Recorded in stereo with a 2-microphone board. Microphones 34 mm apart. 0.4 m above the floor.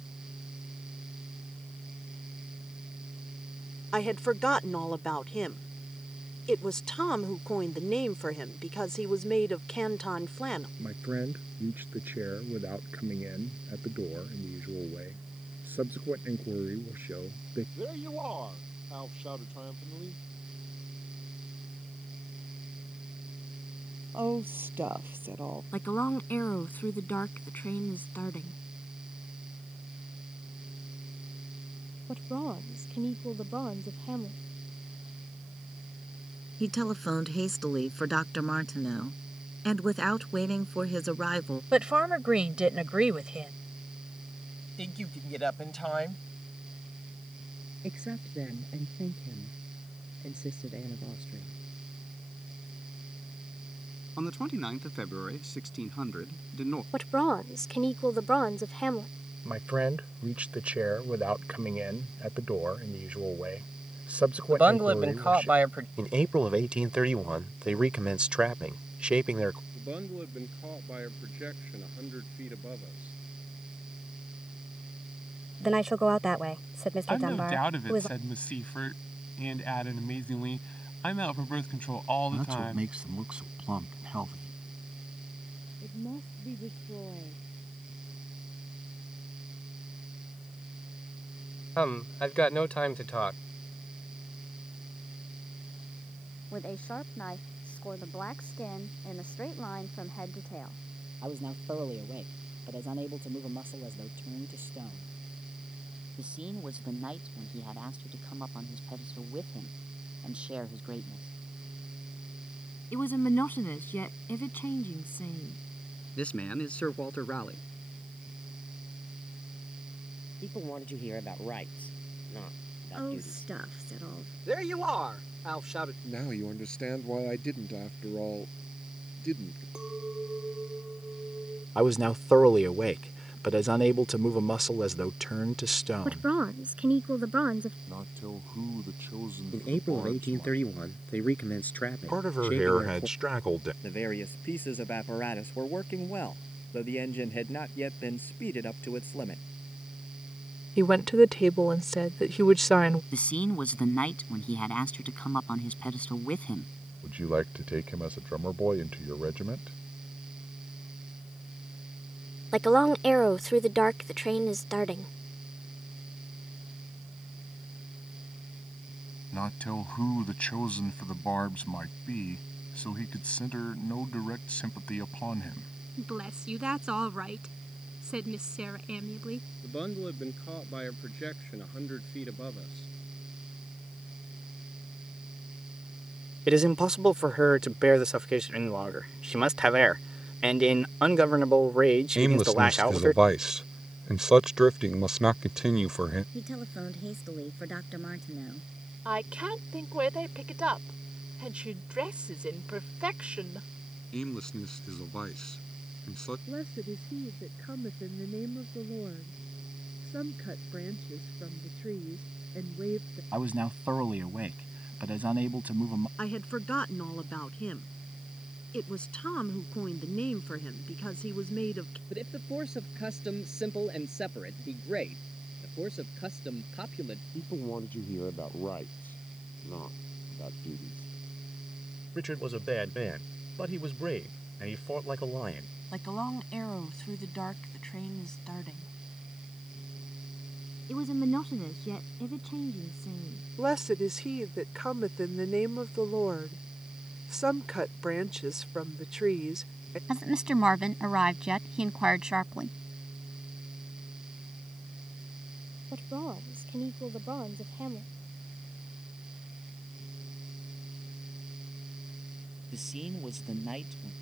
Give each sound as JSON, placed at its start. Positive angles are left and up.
{"t": 3.9, "sound": "a woman speaking", "side_deg": 15}
{"t": 10.8, "sound": "a man speaking", "side_deg": -75}
{"t": 17.8, "sound": "a man speaking", "side_deg": -25}
{"t": 24.1, "sound": "a woman speaking", "side_deg": -85}
{"t": 25.7, "sound": "a woman speaking", "side_deg": 65}
{"t": 32.1, "sound": "a woman speaking", "side_deg": -20}
{"t": 36.6, "sound": "a woman speaking", "side_deg": 5}
{"t": 41.7, "sound": "a woman speaking", "side_deg": -25}
{"t": 44.8, "sound": "a woman speaking", "side_deg": 15}
{"t": 47.8, "sound": "a woman speaking", "side_deg": -30}
{"t": 54.2, "sound": "a man speaking", "side_deg": -5}
{"t": 56.9, "sound": "a woman speaking", "side_deg": 15}
{"t": 59.5, "sound": "a man speaking", "side_deg": -45}
{"t": 64.5, "sound": "a man speaking", "side_deg": -55}
{"t": 66.0, "sound": "a man speaking", "side_deg": -35}
{"t": 69.8, "sound": "a man speaking", "side_deg": -45}
{"t": 75.6, "sound": "a woman speaking", "side_deg": -15}
{"t": 77.1, "sound": "a man speaking", "side_deg": 40}
{"t": 82.3, "sound": "a man speaking", "side_deg": -30}
{"t": 85.8, "sound": "a woman speaking", "side_deg": 25}
{"t": 91.8, "sound": "a man speaking", "side_deg": 35}
{"t": 96.5, "sound": "a woman speaking", "side_deg": 40}
{"t": 101.2, "sound": "a man speaking", "side_deg": -80}
{"t": 106.2, "sound": "a man speaking", "side_deg": -30}
{"t": 112.9, "sound": "a woman speaking", "side_deg": 75}
{"t": 116.2, "sound": "a man speaking", "side_deg": 40}
{"t": 120.4, "sound": "a man speaking", "side_deg": 45}
{"t": 122.9, "sound": "a woman speaking", "side_deg": -20}
{"t": 124.5, "sound": "a man speaking", "side_deg": -20}
{"t": 126.0, "sound": "a man speaking", "side_deg": 25}
{"t": 129.8, "sound": "a clink", "side_deg": -20}
{"t": 131.8, "sound": "a man speaking", "side_deg": -10}
{"t": 136.1, "sound": "a woman speaking", "side_deg": -40}
{"t": 137.9, "sound": "a man speaking", "side_deg": -85}
{"t": 139.5, "sound": "a man speaking", "side_deg": 55}
{"t": 142.1, "sound": "a man speaking", "side_deg": -20}
{"t": 143.8, "sound": "a man speaking", "side_deg": 70}
{"t": 150.8, "sound": "a woman speaking", "side_deg": 5}
{"t": 153.1, "sound": "a man speaking", "side_deg": 40}
{"t": 157.0, "sound": "a man speaking", "side_deg": -45}
{"t": 162.5, "sound": "a woman speaking", "side_deg": 0}
{"t": 169.3, "sound": "a man speaking", "side_deg": 40}
{"t": 176.0, "sound": "a woman speaking", "side_deg": -25}
{"t": 179.6, "sound": "a man speaking", "side_deg": 15}
{"t": 186.5, "sound": "a man speaking", "side_deg": -25}
{"t": 192.2, "sound": "a man speaking", "side_deg": -20}
{"t": 196.3, "sound": "a woman speaking", "side_deg": -5}
{"t": 199.1, "sound": "a woman speaking", "side_deg": -35}
{"t": 204.1, "sound": "a man speaking", "side_deg": 20}
{"t": 206.5, "sound": "a woman speaking", "side_deg": -35}
{"t": 213.3, "sound": "a man speaking", "side_deg": -50}
{"t": 216.2, "sound": "a woman speaking", "side_deg": 35}
{"t": 222.1, "sound": "a man speaking", "side_deg": -20}
{"t": 227.3, "sound": "a man speaking", "side_deg": 65}
{"t": 232.2, "sound": "a man speaking", "side_deg": 0}
{"t": 235.9, "sound": "a woman speaking", "side_deg": 20}
{"t": 240.9, "sound": "a woman speaking", "side_deg": 5}
{"t": 243.6, "sound": "a woman speaking", "side_deg": -15}
{"t": 250.1, "sound": "a woman speaking", "side_deg": -20}
{"t": 255.9, "sound": "a woman speaking", "side_deg": -70}
{"t": 262.7, "sound": "a man speaking", "side_deg": -10}